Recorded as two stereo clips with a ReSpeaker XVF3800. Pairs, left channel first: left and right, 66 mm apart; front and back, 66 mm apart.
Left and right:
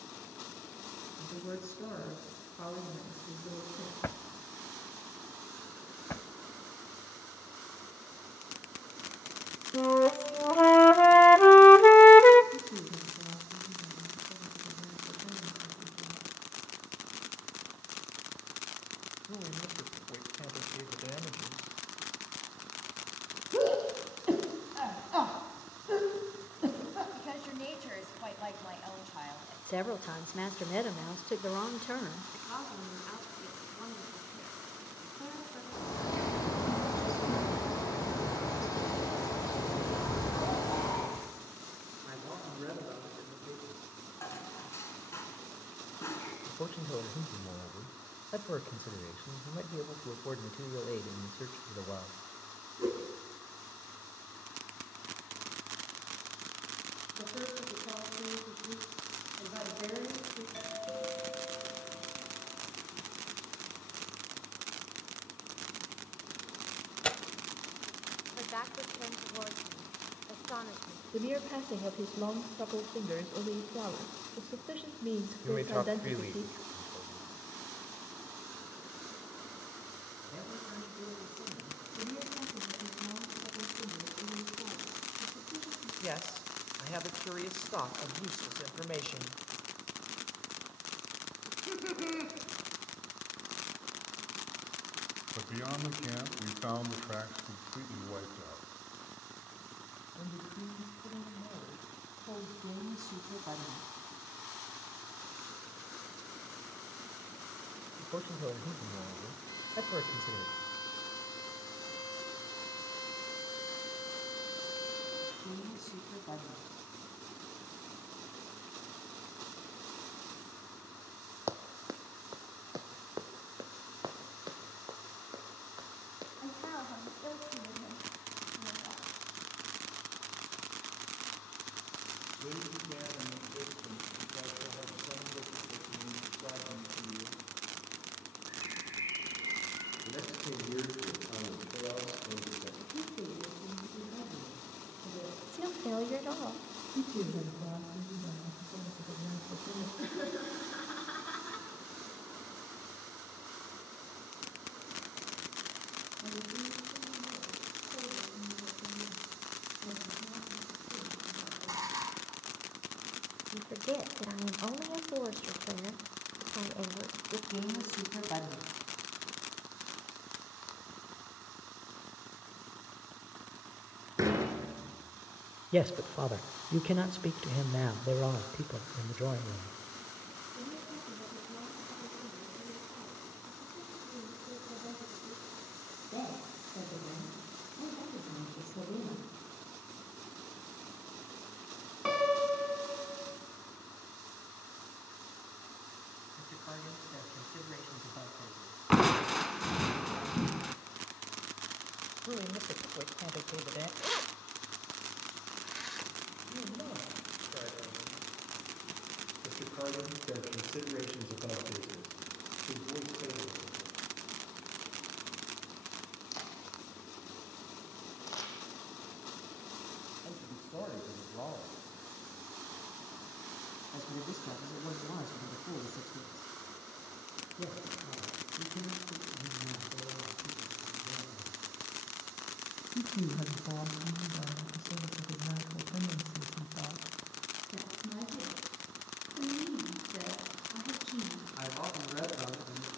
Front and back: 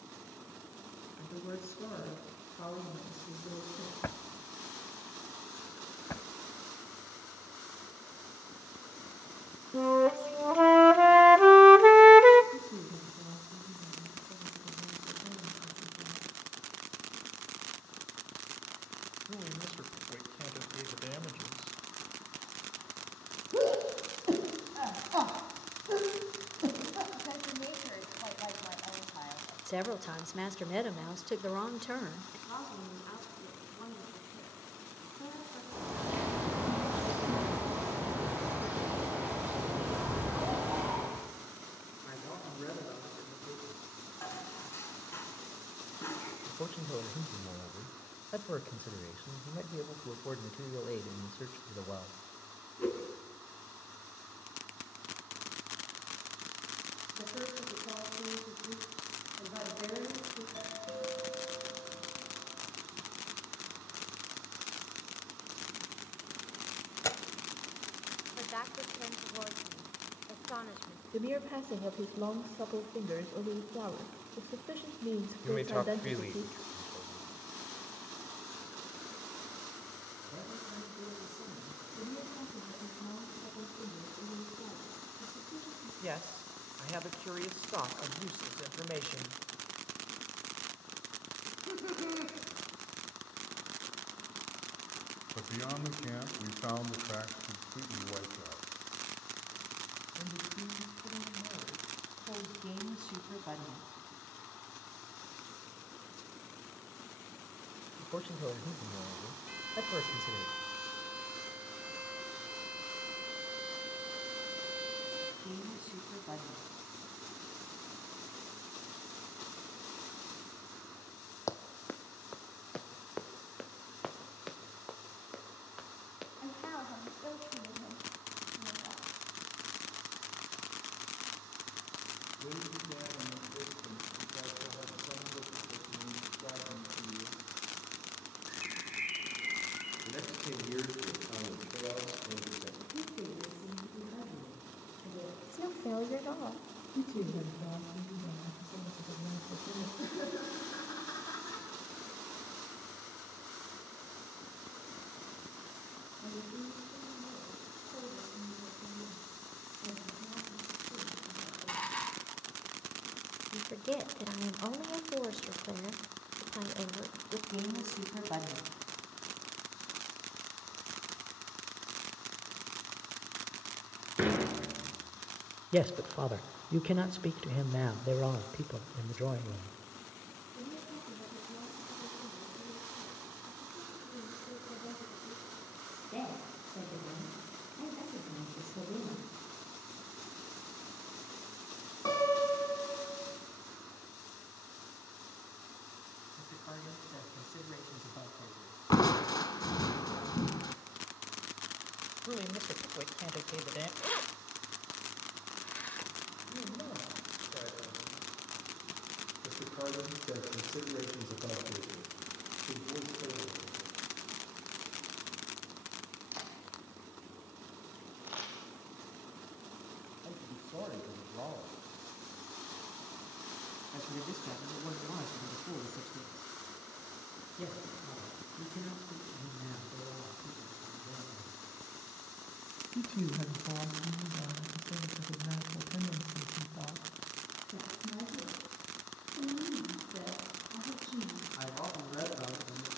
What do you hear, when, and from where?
1.2 s a woman speaking: 45° left, 5.5 m; by 3.9 s 30° left, 6.5 m
4.0 s a drawer: 40° left, 0.5 m
9.7 s a flute: 125° left, 0.6 m
12.5 s a woman speaking: 165° left, 4.5 m
19.3 s a man speaking: 80° left, 1.7 m
23.5 s a shout: 155° right, 2 m
27.1 s a woman speaking: straight ahead, 3 m
29.6 s a woman speaking: 95° left, 0.8 m
32.5 s a woman speaking: 15° left, 4.5 m
35.7 s a bird: 115° left, 4.5 m
42.0 s a man speaking: 45° right, 6 m
44.2 s dishes clattering: 45° left, 2.5 m
46.5 s a man speaking: 50° left, 1.3 m
52.8 s a whoosh: 60° right, 4.5 m
57.1 s a woman speaking: 140° right, 6.5 m
60.5 s a doorbell: straight behind, 7 m
67.0 s tearing paper: 20° left, 0.7 m
68.4 s a woman speaking: 50° left, 1.1 m
71.1 s a woman speaking: 145° right, 1.2 m
75.4 s a man speaking: 75° right, 1.3 m
80.2 s a man speaking: 155° right, 5 m
82.0 s a woman speaking: 10° right, 4 m
86.0 s a man speaking: 155° left, 1.2 m
91.5 s laughter: 170° right, 2.5 m
95.3 s a man speaking: 35° right, 1.8 m
100.2 s a woman speaking: 75° left, 2 m
102.6 s a woman speaking: 110° right, 2 m
108.0 s a man speaking: 75° right, 1.6 m
109.5 s a violin: 110° left, 2.5 m
115.4 s a woman speaking: 110° left, 3 m
121.5 s running footsteps: 40° right, 0.9 m; by 127.2 s 95° right, 5 m
126.4 s a woman speaking: 60° left, 2 m
132.4 s a man speaking: 15° right, 6.5 m
138.5 s a bird: 105° right, 4 m
140.1 s a man speaking: 85° left, 7 m
142.8 s a woman speaking: 130° left, 5.5 m
145.5 s a woman speaking: 5° right, 1.7 m
146.9 s a woman speaking: 20° right, 6.5 m
150.0 s laughter: 25° left, 6 m
156.2 s a woman speaking: 95° left, 7.5 m
161.7 s dishes clattering: 70° right, 1.6 m
163.5 s a woman speaking: 90° right, 1.0 m
167.5 s a woman speaking: 140° left, 2.5 m
174.2 s dishes clattering: 120° right, 3 m
175.7 s a man speaking: 140° right, 0.8 m
180.6 s a woman speaking: 20° right, 5 m
185.9 s a woman speaking: 85° left, 9 m
192.1 s a piano: 10° right, 3.5 m
196.4 s a man speaking: 25° left, 3.5 m
198.9 s crushing: straight ahead, 0.7 m
202.3 s a man speaking: 90° right, 1.5 m
204.0 s keys jangling: 5° left, 0.5 m
206.5 s a man speaking: 40° right, 6.5 m
209.4 s a man speaking: 160° right, 7.5 m
216.3 s a camera shutter: 125° left, 4 m
220.2 s a man speaking: 140° left, 2.5 m
223.9 s a man speaking: 80° left, 3 m
227.6 s a man speaking: 80° left, 5.5 m
232.9 s a woman speaking: 70° left, 1.7 m
237.7 s a woman speaking: straight behind, 5 m
241.6 s a man speaking: 20° left, 4 m